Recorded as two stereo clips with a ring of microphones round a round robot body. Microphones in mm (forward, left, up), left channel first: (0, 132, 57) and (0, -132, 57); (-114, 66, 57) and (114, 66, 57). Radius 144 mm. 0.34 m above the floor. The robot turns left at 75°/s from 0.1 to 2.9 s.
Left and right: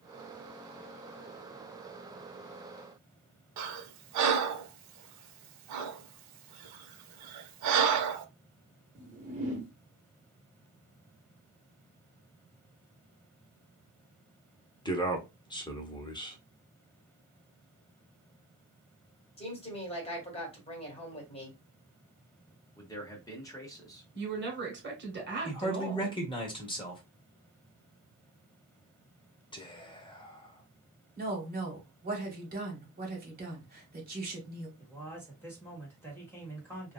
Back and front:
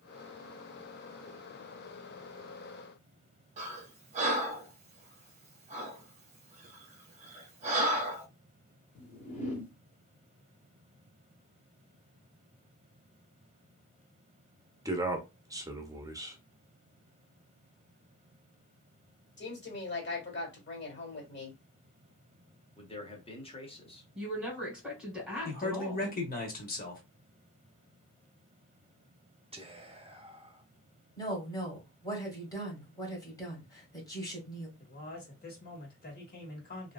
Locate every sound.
3.6 s breathing: 65° right, 0.7 m
8.9 s a whoosh: 140° right, 1.4 m
14.8 s a man speaking: 50° left, 0.9 m
19.4 s a woman speaking: 155° left, 1.8 m
22.8 s a man speaking: 150° left, 1.1 m
24.1 s a woman speaking: 85° right, 1.6 m
25.4 s a man speaking: 155° left, 1.3 m
29.5 s whispering: 35° left, 0.9 m
31.2 s a woman speaking: 115° right, 1.6 m
34.8 s a man speaking: 165° left, 1.8 m